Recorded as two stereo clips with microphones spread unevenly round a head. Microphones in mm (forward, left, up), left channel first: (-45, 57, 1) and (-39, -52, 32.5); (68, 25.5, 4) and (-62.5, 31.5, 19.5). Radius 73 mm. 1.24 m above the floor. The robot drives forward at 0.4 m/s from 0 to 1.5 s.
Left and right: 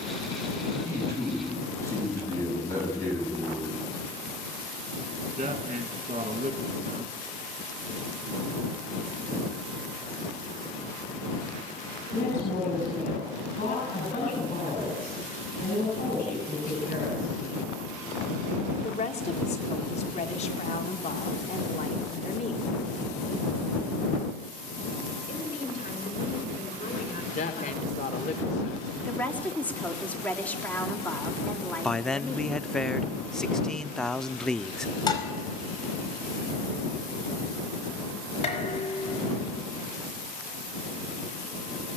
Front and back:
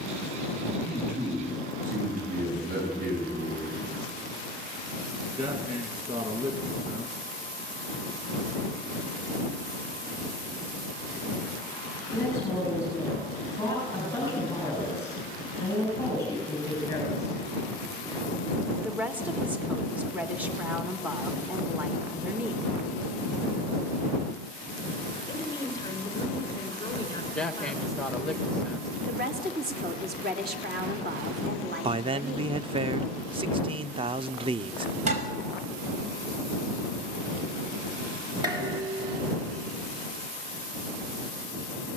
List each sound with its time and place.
0.8 s a man speaking: 160° left, 7.5 m
5.4 s a man speaking: 120° right, 1.8 m
12.1 s a woman speaking: 65° left, 7.5 m
18.8 s a woman speaking: 100° left, 1.8 m
25.3 s a woman speaking: 65° left, 4 m
27.4 s a man speaking: 80° left, 1.2 m
29.1 s a woman speaking: 170° left, 3.5 m
31.8 s a man speaking: 150° left, 0.5 m
35.1 s dishes clattering: 150° left, 5 m
38.4 s dishes clattering: 120° left, 5 m